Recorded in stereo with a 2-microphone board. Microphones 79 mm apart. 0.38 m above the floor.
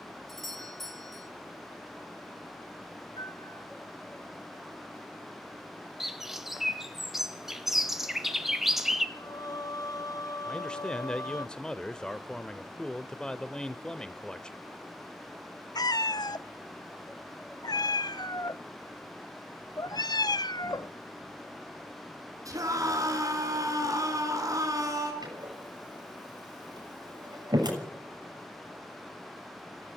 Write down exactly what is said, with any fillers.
I understand that you and some others are forming a pool to buy the Lane Fleming collection.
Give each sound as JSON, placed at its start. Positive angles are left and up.
{"t": 0.3, "sound": "a doorbell", "side_deg": 5, "distance_m": 3.0}
{"t": 3.2, "sound": "a piano", "side_deg": 65, "distance_m": 2.5}
{"t": 6.0, "sound": "a bird", "side_deg": -5, "distance_m": 1.3}
{"t": 9.2, "sound": "singing", "side_deg": 50, "distance_m": 0.7}
{"t": 10.5, "sound": "a man speaking", "side_deg": 10, "distance_m": 1.0}
{"t": 15.8, "sound": "a cat meowing", "side_deg": 55, "distance_m": 0.7}
{"t": 22.4, "sound": "a scream", "side_deg": -45, "distance_m": 4.5}
{"t": 25.2, "sound": "a door slam", "side_deg": -55, "distance_m": 6.5}